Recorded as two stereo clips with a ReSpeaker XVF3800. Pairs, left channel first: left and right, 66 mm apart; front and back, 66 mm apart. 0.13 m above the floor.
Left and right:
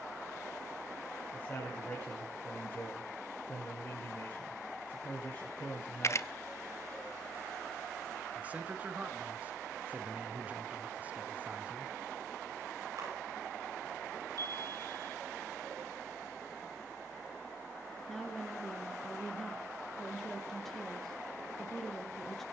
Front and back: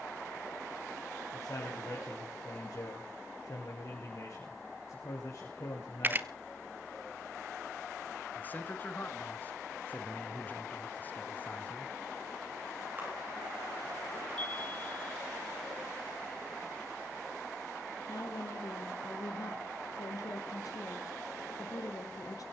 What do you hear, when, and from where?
1.3 s a man speaking: 35° left, 4 m
6.0 s a camera shutter: 125° left, 0.7 m
8.3 s a man speaking: 40° right, 1.7 m
13.0 s a splash: 120° right, 10 m
14.4 s a chime: 65° right, 0.7 m
18.1 s a woman speaking: 5° left, 3 m